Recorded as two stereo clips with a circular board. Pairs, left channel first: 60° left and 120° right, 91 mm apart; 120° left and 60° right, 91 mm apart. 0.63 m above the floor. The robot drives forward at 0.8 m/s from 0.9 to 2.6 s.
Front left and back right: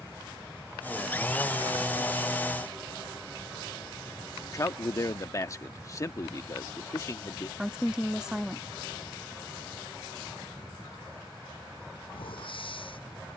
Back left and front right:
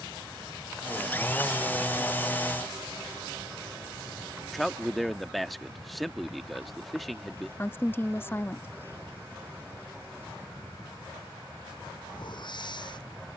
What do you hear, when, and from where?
4.5 s a man speaking: 30° left
7.6 s a woman speaking: 165° left
12.1 s a whoosh: 85° left